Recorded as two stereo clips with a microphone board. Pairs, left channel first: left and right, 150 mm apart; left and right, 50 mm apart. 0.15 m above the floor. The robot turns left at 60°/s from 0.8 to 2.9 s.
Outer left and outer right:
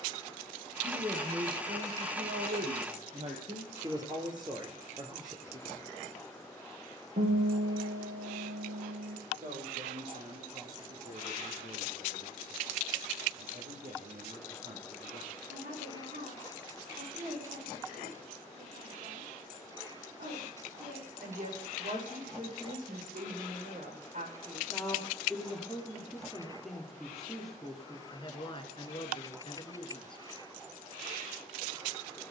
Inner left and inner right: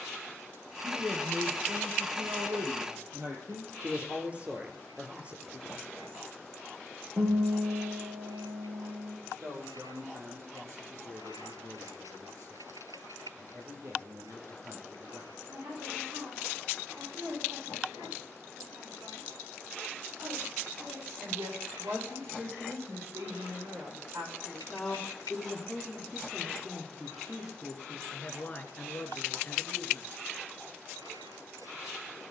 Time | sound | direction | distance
0.8 | a man speaking | 10° right | 3.5 m
3.8 | a man speaking | 30° right (ahead or behind) | 2.5 m
7.2 | a guitar | 75° right (ahead or behind) | 6 m
9.4 | a man speaking | 70° right (ahead or behind) | 4.5 m
15.5 | a woman speaking | 80° right | 8 m
21.2 | a woman speaking | 65° right (ahead or behind) | 8.5 m
24.7 | a woman speaking | centre (ahead or behind) | 3.5 m
28.1 | a man speaking | 35° left (ahead or behind) | 2 m